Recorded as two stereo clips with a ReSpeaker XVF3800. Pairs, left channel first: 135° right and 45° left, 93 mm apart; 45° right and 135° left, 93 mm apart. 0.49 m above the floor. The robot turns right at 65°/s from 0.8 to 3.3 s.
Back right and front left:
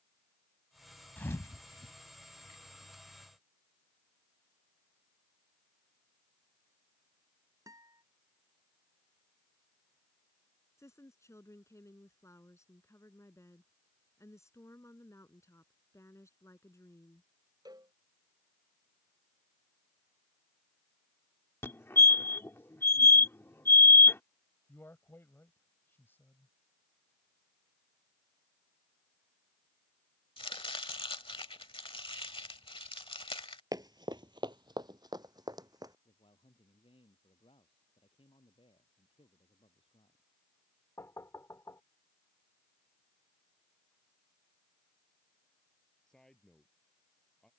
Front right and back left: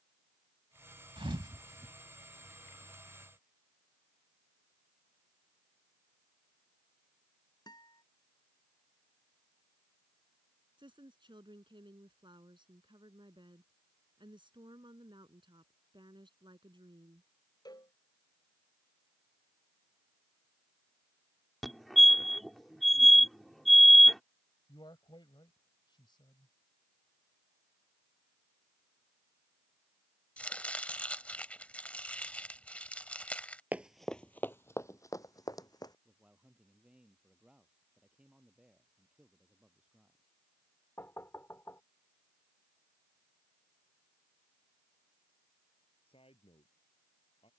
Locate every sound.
1.2 s a thud: 155° left; by 1.9 s 155° right
7.7 s a guitar: 5° right
10.8 s a woman speaking: 170° left
17.6 s a cowbell: straight ahead
21.6 s a fire alarm: 130° right
24.7 s a man speaking: 70° right
30.4 s chopping: 120° right
33.7 s running footsteps: 70° left; by 36.0 s straight ahead
36.0 s a man speaking: 145° right
41.0 s knocking: 95° right
46.1 s a man speaking: 50° right